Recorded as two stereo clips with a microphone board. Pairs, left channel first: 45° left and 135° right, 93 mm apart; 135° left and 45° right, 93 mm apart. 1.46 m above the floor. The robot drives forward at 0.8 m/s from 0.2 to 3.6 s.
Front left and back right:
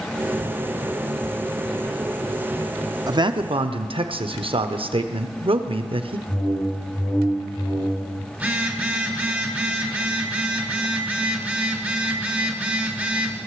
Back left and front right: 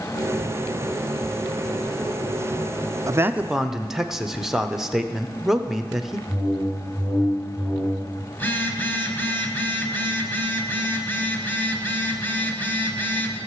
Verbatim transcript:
A vagabond in Texas who saw this statement wrote me that he...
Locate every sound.
3.1 s a man speaking: 95° right, 0.6 m; by 6.2 s 130° right, 0.8 m
6.3 s a whoosh: 85° left, 5.5 m
8.3 s a phone buzzing: 175° left, 1.4 m